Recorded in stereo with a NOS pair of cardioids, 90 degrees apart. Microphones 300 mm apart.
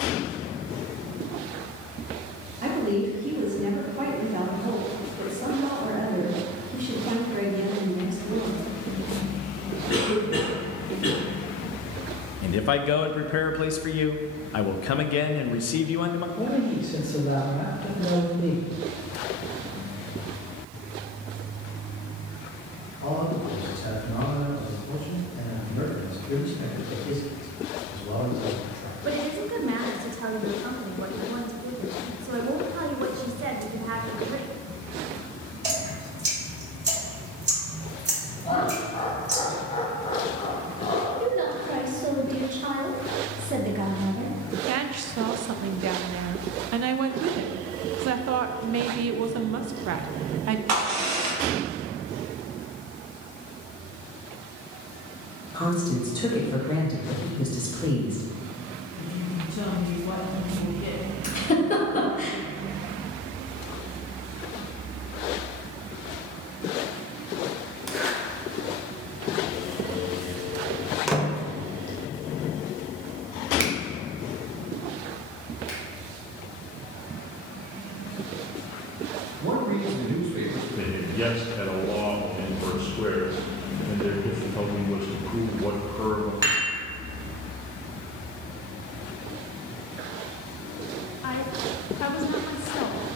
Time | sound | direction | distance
2.6 | a woman speaking | 25° right | 1.5 m
9.9 | a cough | 60° left | 1.7 m
12.4 | a man speaking | 55° left | 0.5 m
16.4 | a man speaking | 30° left | 1.6 m
23.0 | a man speaking | 70° left | 1.9 m
29.1 | a woman speaking | 45° right | 0.8 m
35.6 | dripping | 25° right | 1.7 m
38.4 | laughter | 20° left | 1.0 m
41.2 | a woman speaking | 30° right | 1.1 m
44.7 | a woman speaking | 55° right | 0.5 m
50.7 | a crack | 60° right | 1.2 m
55.5 | a woman speaking | 15° left | 1.7 m
59.0 | a woman speaking | 55° left | 0.8 m
61.2 | a giggle | 25° left | 1.0 m
67.9 | a zipper | straight ahead | 0.8 m
73.6 | a finger snap | 40° right | 0.6 m
75.7 | a finger snap | 50° left | 1.6 m
79.4 | a man speaking | 45° right | 1.5 m
80.8 | a man speaking | 5° left | 0.7 m
86.4 | dishes clattering | 10° right | 1.9 m
91.2 | a woman speaking | 70° left | 0.7 m